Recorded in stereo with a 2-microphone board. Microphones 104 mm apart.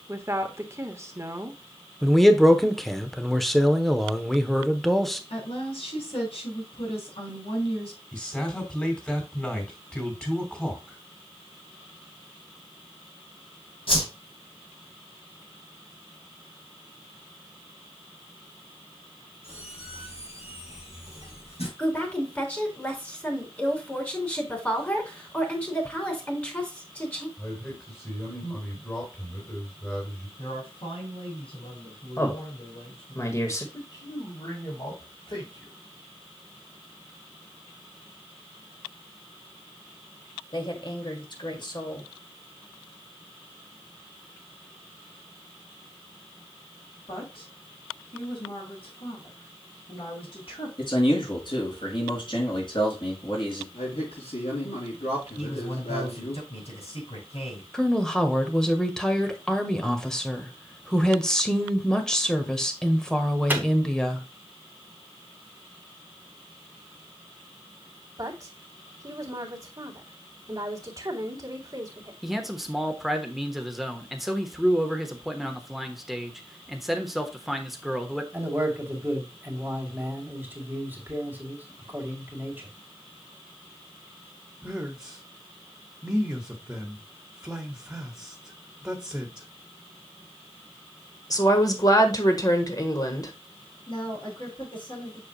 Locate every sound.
0.1 s a woman speaking: 30° right (ahead or behind), 1.2 m
2.0 s a man speaking: centre (ahead or behind), 0.9 m
5.3 s a woman speaking: 70° left (ahead or behind), 4.5 m
8.1 s a man speaking: 10° left (ahead or behind), 2.5 m
13.9 s a whoosh: 60° left (ahead or behind), 3 m
19.4 s a squeak: 80° left, 6 m
21.8 s a woman speaking: 20° left (ahead or behind), 3.5 m
27.4 s a man speaking: 20° left (ahead or behind), 3 m
30.4 s a man speaking: 65° left (ahead or behind), 4.5 m
32.2 s a man speaking: 30° left (ahead or behind), 1.6 m
33.7 s a man speaking: 50° left (ahead or behind), 2.5 m
40.5 s a woman speaking: 50° left (ahead or behind), 1.9 m
47.1 s a woman speaking: 60° left (ahead or behind), 5 m
50.8 s a man speaking: 50° left (ahead or behind), 4.5 m
53.7 s a man speaking: 80° left, 6 m
55.4 s a man speaking: 80° left, 6 m
57.7 s a woman speaking: 5° left (ahead or behind), 1.4 m
63.5 s a microwave: 20° right (ahead or behind), 1.1 m
68.2 s a woman speaking: 35° right (ahead or behind), 2.5 m
72.2 s a man speaking: 5° right (ahead or behind), 1.1 m
78.3 s a man speaking: 20° right (ahead or behind), 2.5 m
84.6 s a man speaking: 10° right (ahead or behind), 1.3 m
91.3 s a woman speaking: 35° left (ahead or behind), 1.3 m
93.9 s a woman speaking: 50° left (ahead or behind), 5 m